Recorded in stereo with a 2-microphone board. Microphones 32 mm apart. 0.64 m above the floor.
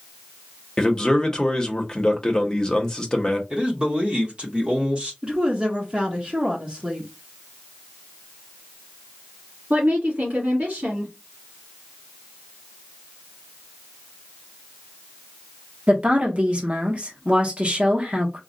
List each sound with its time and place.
0.8 s a man speaking: 20° left (ahead or behind), 0.9 m
3.5 s a man speaking: 35° right (ahead or behind), 1.1 m
5.2 s a woman speaking: 30° right (ahead or behind), 1.0 m
9.7 s a woman speaking: 60° right (ahead or behind), 1.9 m
15.9 s a woman speaking: 40° right (ahead or behind), 0.8 m